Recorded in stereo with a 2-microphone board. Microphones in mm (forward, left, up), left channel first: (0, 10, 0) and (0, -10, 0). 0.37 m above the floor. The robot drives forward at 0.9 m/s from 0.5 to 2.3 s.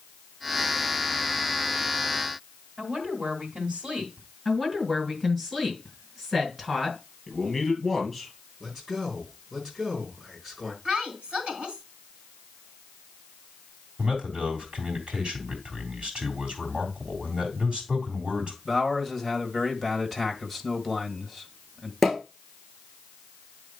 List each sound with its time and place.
2.8 s a woman speaking: 60° right (ahead or behind), 2.5 m
4.5 s a woman speaking: 10° right (ahead or behind), 4.5 m
7.3 s a man speaking: 5° right (ahead or behind), 5.5 m
8.6 s a man speaking: 20° right (ahead or behind), 5 m
10.8 s a woman speaking: 50° right (ahead or behind), 3.5 m
14.0 s a man speaking: 55° right (ahead or behind), 3 m
18.6 s a man speaking: 5° right (ahead or behind), 1.6 m
22.0 s a pop: 10° left (ahead or behind), 4.5 m